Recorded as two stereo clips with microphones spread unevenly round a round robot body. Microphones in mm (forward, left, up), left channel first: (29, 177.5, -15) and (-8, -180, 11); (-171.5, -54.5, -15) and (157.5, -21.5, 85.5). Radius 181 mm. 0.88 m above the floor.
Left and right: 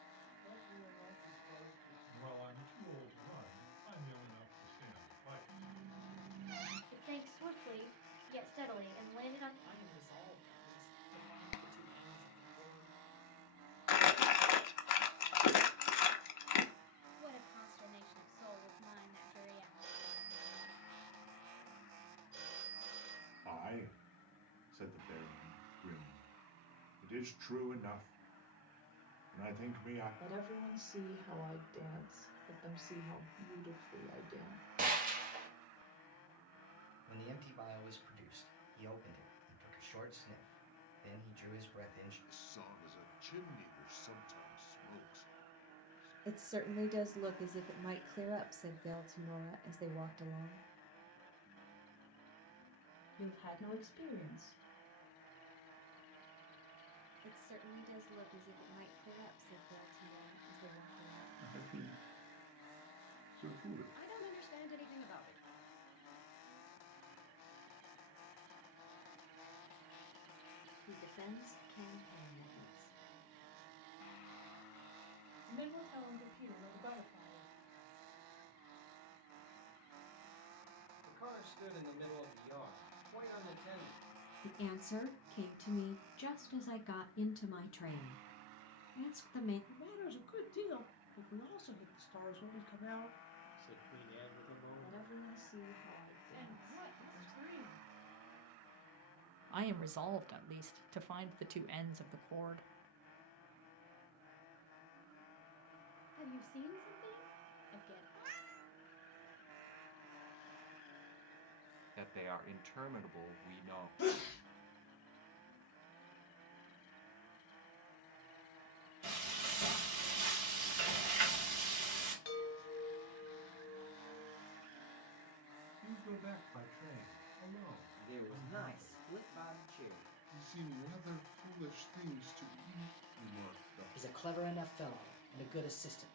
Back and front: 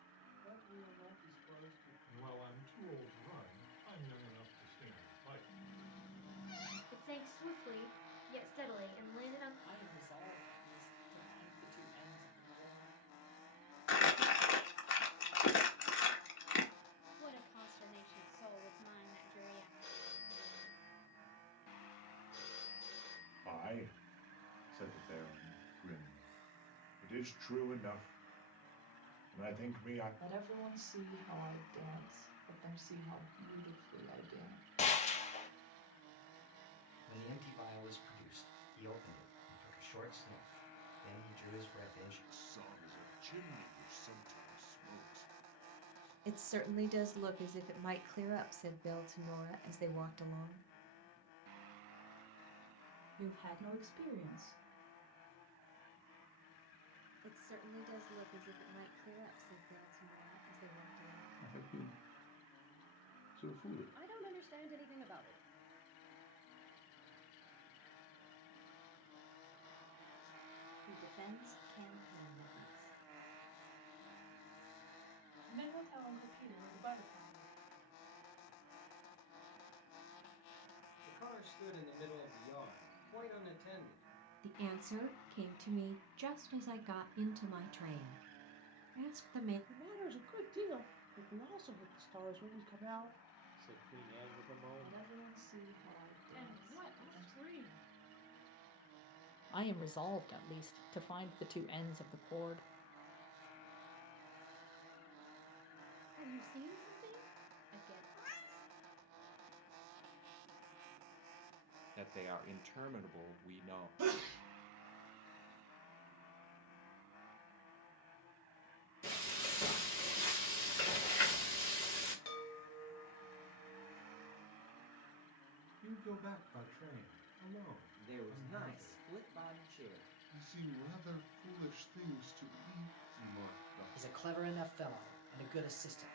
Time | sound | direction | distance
0.4 | a man speaking | 75° right | 1.6 m
2.1 | a man speaking | 80° right | 2.5 m
5.5 | a squeak | 95° right | 0.6 m
6.9 | a woman speaking | 120° right | 1.6 m
9.6 | a woman speaking | 105° right | 1.8 m
13.9 | crumpling | 130° left | 0.5 m
17.2 | a woman speaking | 145° right | 0.7 m
19.8 | a phone ringing | 110° right | 1.7 m
23.4 | a man speaking | 95° right | 1.6 m
30.2 | a woman speaking | 15° right | 1.4 m
34.8 | a gunshot | 155° right | 0.5 m
37.1 | a man speaking | 130° right | 2 m
42.3 | a man speaking | 55° left | 0.5 m
46.2 | a woman speaking | 15° right | 0.7 m
53.2 | a woman speaking | 45° left | 1.0 m
57.2 | a woman speaking | 55° right | 0.9 m
61.4 | a man speaking | 150° right | 0.7 m
64.0 | a woman speaking | 105° left | 0.6 m
70.9 | a woman speaking | 45° left | 0.7 m
75.5 | a woman speaking | 15° right | 1.5 m
81.1 | a man speaking | 130° right | 1.6 m
84.4 | a woman speaking | 50° left | 0.5 m
89.7 | a man speaking | 100° left | 0.7 m
94.8 | a woman speaking | 55° left | 0.7 m
96.3 | a woman speaking | 85° right | 1.6 m
99.5 | a woman speaking | 120° right | 0.5 m
106.2 | a woman speaking | 75° left | 0.6 m
108.1 | a cat meowing | 125° right | 0.9 m
112.0 | a man speaking | 75° right | 0.7 m
114.0 | a sneeze | 50° left | 0.6 m
119.0 | frying | 95° right | 1.9 m
122.2 | a chime | 125° left | 0.9 m
125.8 | a man speaking | 60° right | 1.8 m
128.0 | a man speaking | 60° right | 1.1 m
130.3 | a man speaking | 40° right | 1.1 m
133.9 | a man speaking | 10° left | 0.9 m